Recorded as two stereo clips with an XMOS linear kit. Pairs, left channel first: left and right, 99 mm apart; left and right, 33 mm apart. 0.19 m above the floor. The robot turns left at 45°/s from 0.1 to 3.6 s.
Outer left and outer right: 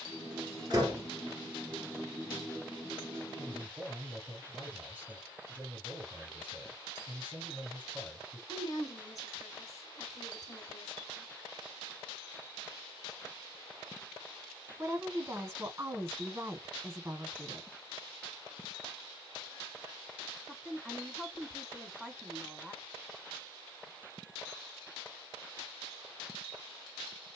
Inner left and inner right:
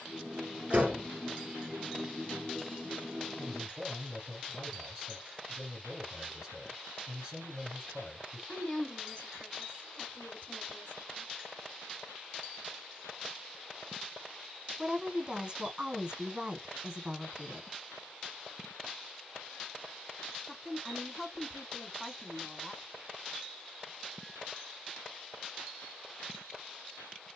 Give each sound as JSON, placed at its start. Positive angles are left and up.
{"t": 0.7, "sound": "a door slam", "side_deg": -40, "distance_m": 2.0}
{"t": 3.4, "sound": "a man speaking", "side_deg": -25, "distance_m": 2.5}
{"t": 8.5, "sound": "a woman speaking", "side_deg": 35, "distance_m": 1.9}
{"t": 14.8, "sound": "a woman speaking", "side_deg": -20, "distance_m": 1.1}
{"t": 20.5, "sound": "a woman speaking", "side_deg": 0, "distance_m": 1.7}